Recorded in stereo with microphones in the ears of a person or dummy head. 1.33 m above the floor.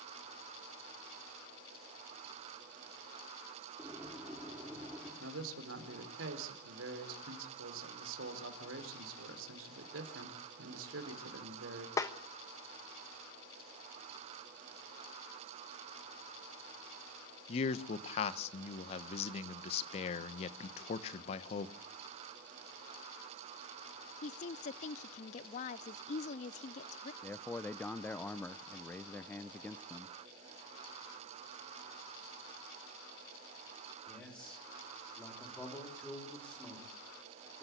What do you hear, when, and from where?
3.8 s boiling: 5° right (ahead or behind), 10 m
5.2 s a man speaking: 85° right, 4 m
12.0 s a snare drum: 20° left (ahead or behind), 1.2 m
17.5 s a man speaking: 40° left (ahead or behind), 1.2 m
24.2 s a woman speaking: 40° left (ahead or behind), 0.6 m
27.2 s a man speaking: 10° left (ahead or behind), 0.5 m
34.1 s a man speaking: 5° left (ahead or behind), 6 m